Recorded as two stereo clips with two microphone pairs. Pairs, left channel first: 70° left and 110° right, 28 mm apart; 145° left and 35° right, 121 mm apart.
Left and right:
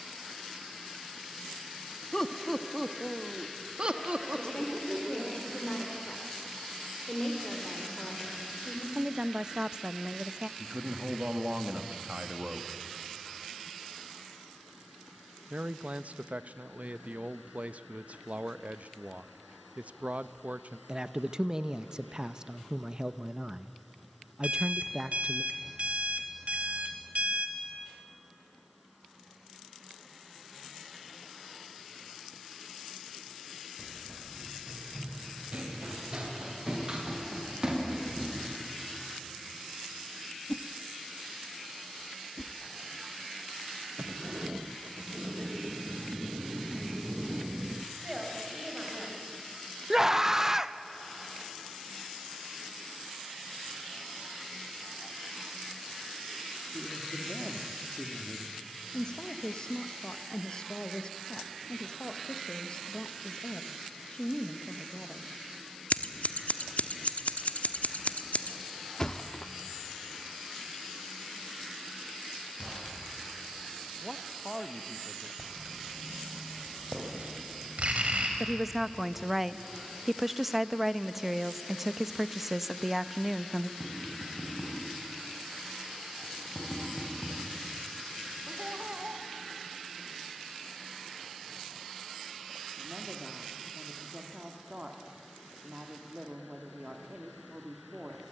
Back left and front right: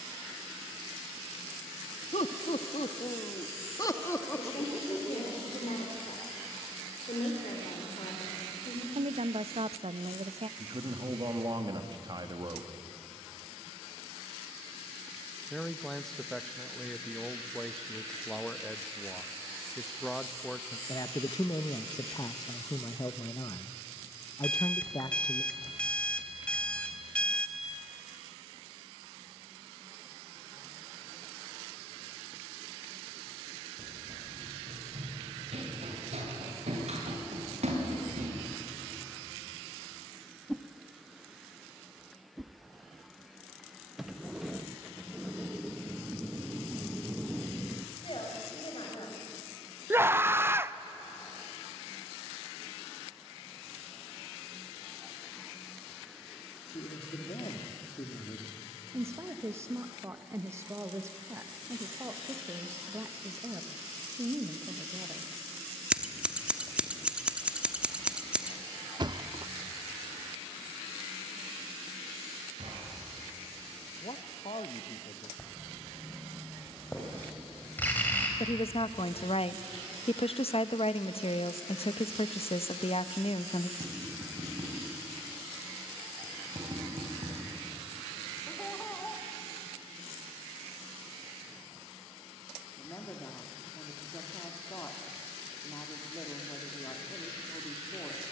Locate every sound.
2.1 s laughter: 140° left, 1.7 m; by 5.4 s 130° right, 2.5 m
4.4 s a woman speaking: 120° left, 3.5 m
8.9 s a woman speaking: 60° right, 0.6 m
10.6 s a man speaking: 85° right, 1.9 m
15.5 s a man speaking: 130° right, 0.7 m
20.9 s a man speaking: 165° right, 0.7 m
24.4 s an alarm clock: 135° right, 1.7 m
33.8 s running footsteps: 80° right, 5.5 m; by 38.4 s 45° right, 8 m
40.5 s a whoosh: 50° left, 0.7 m
44.0 s a sliding door: 125° right, 0.9 m
48.0 s a woman speaking: straight behind, 5.5 m
49.9 s a scream: 65° right, 0.6 m
56.7 s a man speaking: 175° left, 2 m
58.9 s a woman speaking: 25° left, 1.3 m
65.9 s scissors: 45° left, 1.1 m
69.0 s a thud: straight ahead, 0.6 m
72.6 s a gunshot: 5° right, 9.5 m
74.0 s a man speaking: 155° left, 1.4 m
75.4 s writing: 145° right, 5 m
78.4 s a woman speaking: 170° left, 0.8 m
83.8 s tapping: 5° left, 5 m
88.5 s laughter: 145° right, 3.5 m
92.8 s a woman speaking: 155° right, 1.9 m